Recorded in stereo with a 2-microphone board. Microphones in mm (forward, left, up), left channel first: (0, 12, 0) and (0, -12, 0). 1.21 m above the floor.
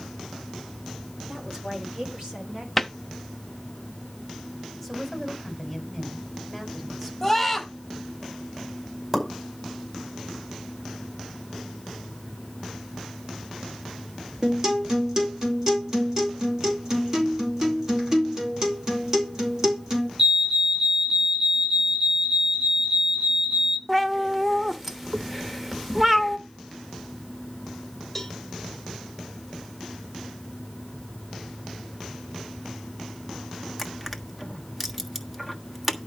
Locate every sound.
1.3 s a woman speaking: 30° right (ahead or behind), 3.5 m; by 2.7 s 35° right (ahead or behind), 4.5 m
2.8 s a cupboard door: 5° left (ahead or behind), 0.6 m
4.8 s a woman speaking: 10° right (ahead or behind), 5.5 m
7.2 s a scream: 10° left (ahead or behind), 5 m
9.1 s a pop: centre (ahead or behind), 5 m
14.4 s a guitar: 30° right (ahead or behind), 4 m
20.2 s a fire alarm: 20° right (ahead or behind), 1.5 m
23.9 s a cat meowing: 10° right (ahead or behind), 1.0 m
28.1 s a cowbell: 5° left (ahead or behind), 2 m
33.8 s crushing: 10° right (ahead or behind), 1.3 m